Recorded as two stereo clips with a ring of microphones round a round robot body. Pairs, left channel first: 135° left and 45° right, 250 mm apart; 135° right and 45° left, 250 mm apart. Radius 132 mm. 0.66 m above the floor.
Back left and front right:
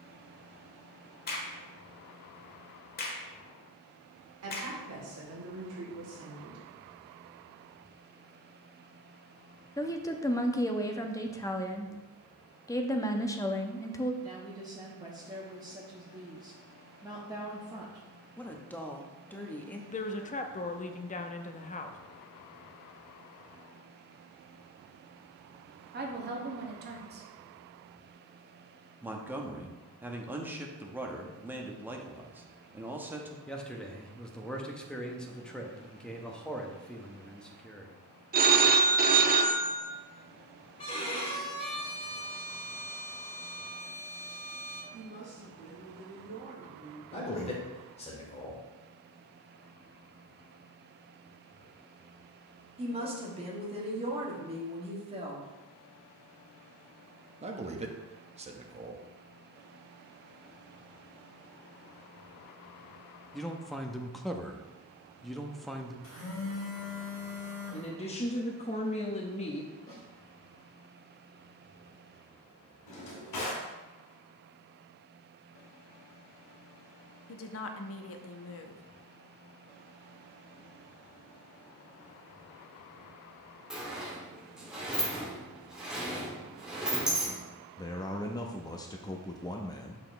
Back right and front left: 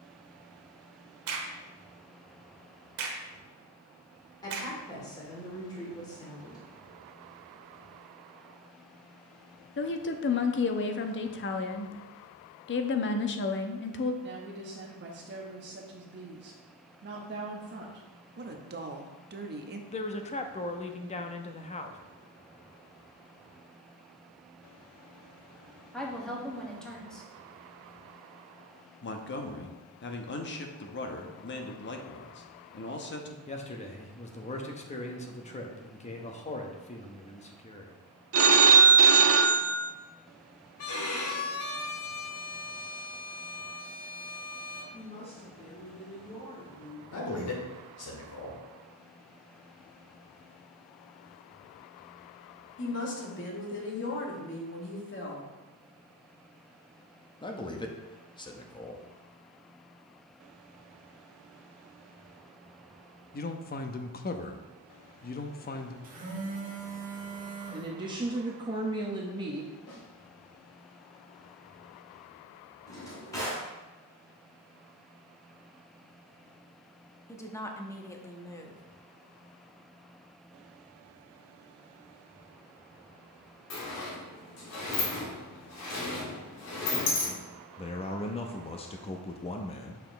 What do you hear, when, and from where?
1.3 s a crack: 80° left, 1.3 m
4.4 s a woman speaking: 60° right, 2.5 m
9.8 s a woman speaking: 150° right, 0.7 m
14.2 s a woman speaking: 25° left, 1.0 m
18.4 s a woman speaking: 55° left, 0.9 m
19.9 s a woman speaking: 175° left, 0.7 m
25.9 s a woman speaking: 50° right, 1.4 m
29.0 s a man speaking: 125° right, 0.9 m
33.5 s a man speaking: 140° right, 0.9 m
38.3 s a phone ringing: 10° left, 0.7 m
40.8 s a violin: 160° right, 1.6 m
44.9 s a woman speaking: 75° right, 1.4 m
47.1 s a man speaking: 160° right, 1.9 m
52.8 s a woman speaking: 105° right, 1.7 m
57.4 s a man speaking: 80° right, 0.9 m
63.3 s a man speaking: 135° right, 0.6 m
66.0 s a phone buzzing: 105° left, 1.4 m
67.7 s a woman speaking: 100° left, 0.9 m
69.9 s a snare drum: 150° right, 3 m
72.9 s a drawer: 150° left, 2.5 m
77.3 s a woman speaking: 150° left, 0.8 m
83.7 s a sliding door: 130° right, 2.0 m
87.8 s a man speaking: 170° right, 0.5 m